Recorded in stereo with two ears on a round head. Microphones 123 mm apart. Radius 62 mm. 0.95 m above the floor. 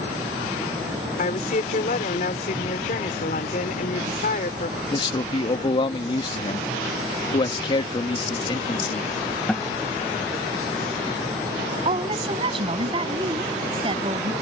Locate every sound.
1.2 s a woman speaking: 65° left (ahead or behind)
4.9 s a man speaking: 35° left (ahead or behind)
9.5 s a guitar: 5° left (ahead or behind)
11.8 s a woman speaking: 40° right (ahead or behind)